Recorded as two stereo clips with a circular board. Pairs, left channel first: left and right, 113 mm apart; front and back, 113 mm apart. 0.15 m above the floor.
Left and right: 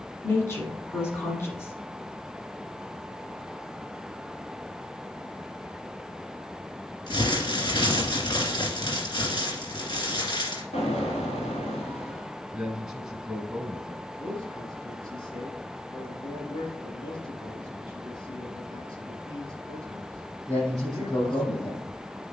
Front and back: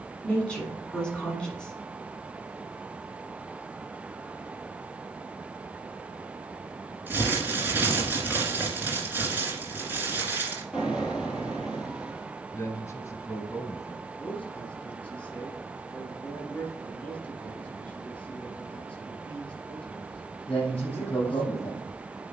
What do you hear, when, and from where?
0.2 s a woman speaking: 70° left, 1.4 m
7.1 s crumpling: 115° left, 2 m
10.7 s an explosion: 95° left, 1.9 m
12.5 s a man speaking: 10° right, 1.1 m
14.2 s a man speaking: 70° left, 2.5 m
20.5 s a man speaking: 40° left, 4 m